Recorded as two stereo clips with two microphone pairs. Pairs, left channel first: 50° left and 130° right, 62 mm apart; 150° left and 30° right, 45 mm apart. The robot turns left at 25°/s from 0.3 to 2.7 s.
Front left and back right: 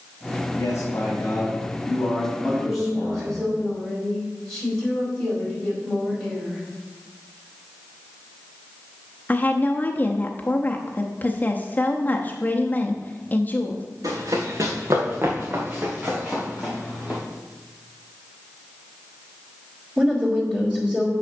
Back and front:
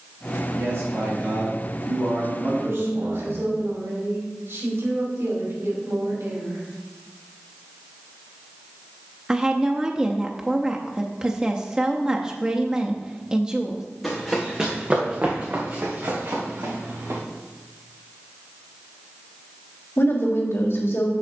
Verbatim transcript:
Yes, my God, you are a The mother's windows was swine. open already. She threw up the other to get more air. I had no idea that poor Ratcliffe possessed so much ready money in jewels. One of the windows was open.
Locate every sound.
0.5 s a man speaking: 10° left, 3.5 m; by 3.4 s 45° right, 3.5 m
2.4 s a woman speaking: 25° right, 4.5 m; by 6.6 s 35° right, 4.5 m
9.3 s a woman speaking: 25° left, 0.7 m
14.0 s running footsteps: 120° right, 2.5 m; by 17.2 s 40° right, 4.5 m
20.0 s a woman speaking: 155° left, 2 m